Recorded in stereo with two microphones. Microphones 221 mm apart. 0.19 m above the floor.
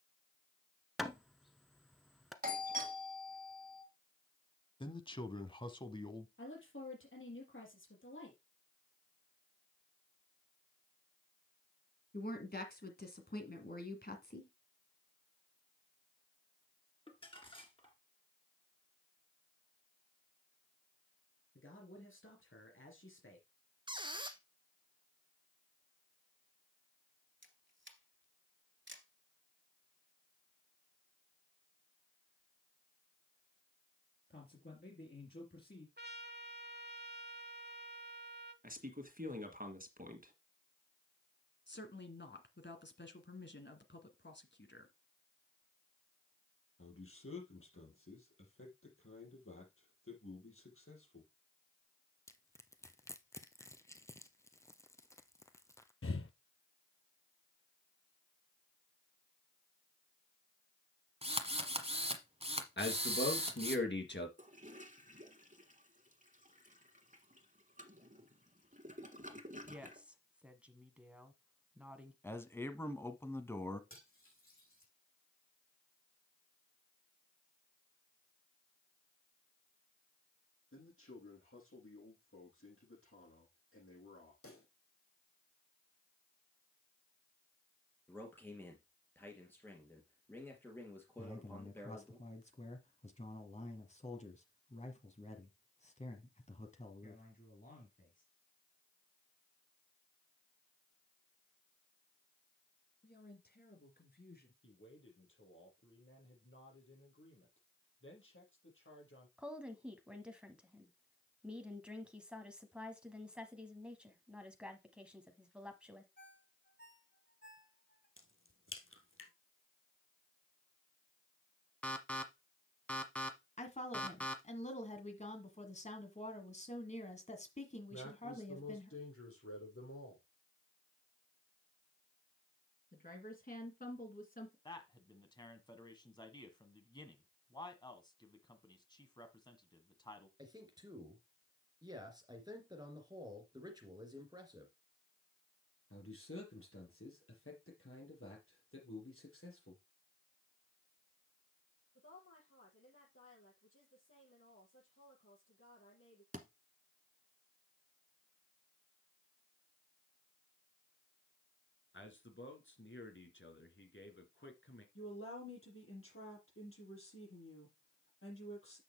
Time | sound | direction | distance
1.0 | hammering | centre (ahead or behind) | 0.9 m
2.4 | a doorbell | 40° right (ahead or behind) | 1.9 m
4.8 | a man speaking | 20° left (ahead or behind) | 1.1 m
6.4 | a woman speaking | 65° left (ahead or behind) | 4 m
12.1 | a woman speaking | 45° left (ahead or behind) | 1.7 m
17.1 | crumpling | 25° left (ahead or behind) | 2 m
21.6 | a man speaking | 65° left (ahead or behind) | 3.5 m
23.9 | a squeak | 20° right (ahead or behind) | 0.9 m
27.4 | a camera shutter | 60° right (ahead or behind) | 2 m
34.3 | a man speaking | 50° left (ahead or behind) | 3 m
36.0 | a trumpet | 50° right (ahead or behind) | 0.9 m
38.6 | a man speaking | 40° right (ahead or behind) | 1.8 m
41.7 | a woman speaking | 55° left (ahead or behind) | 1.9 m
46.8 | a man speaking | 75° left (ahead or behind) | 4.5 m
52.3 | crushing | 15° left (ahead or behind) | 0.8 m
56.0 | breathing | 75° left (ahead or behind) | 0.8 m
61.2 | a drill | 30° right (ahead or behind) | 1.2 m
62.8 | a man speaking | 55° left (ahead or behind) | 3 m
64.4 | a toilet flushing | 35° right (ahead or behind) | 1.6 m
69.7 | a woman speaking | 5° right (ahead or behind) | 1.5 m
72.2 | a man speaking | 10° left (ahead or behind) | 1.2 m
73.9 | cutlery clinking | 75° left (ahead or behind) | 6.5 m
80.7 | a man speaking | 70° left (ahead or behind) | 6.5 m
84.4 | a pop | 85° left | 2.5 m
88.1 | a man speaking | 10° left (ahead or behind) | 3.5 m
91.2 | a man speaking | 30° left (ahead or behind) | 1.5 m
97.0 | a man speaking | 40° left (ahead or behind) | 3.5 m
103.0 | a woman speaking | 45° left (ahead or behind) | 3 m
104.6 | a man speaking | 65° left (ahead or behind) | 4.5 m
109.4 | a woman speaking | 5° right (ahead or behind) | 1.0 m
116.2 | a ringtone | 55° left (ahead or behind) | 4 m
118.2 | a crack | 70° left (ahead or behind) | 1.7 m
121.8 | an alarm | 5° left (ahead or behind) | 1.2 m
123.6 | a woman speaking | 30° left (ahead or behind) | 1.9 m
127.9 | a man speaking | 80° left | 6.5 m
132.9 | a woman speaking | 40° left (ahead or behind) | 2.5 m
134.7 | a man speaking | 20° left (ahead or behind) | 1.7 m
140.4 | a man speaking | 20° right (ahead or behind) | 3 m
145.9 | a man speaking | 75° left (ahead or behind) | 5 m
151.9 | a woman speaking | 70° left (ahead or behind) | 6.5 m
156.3 | a thud | 40° right (ahead or behind) | 1.2 m
161.9 | a man speaking | 60° left (ahead or behind) | 2.5 m
164.9 | a woman speaking | 75° left (ahead or behind) | 6.5 m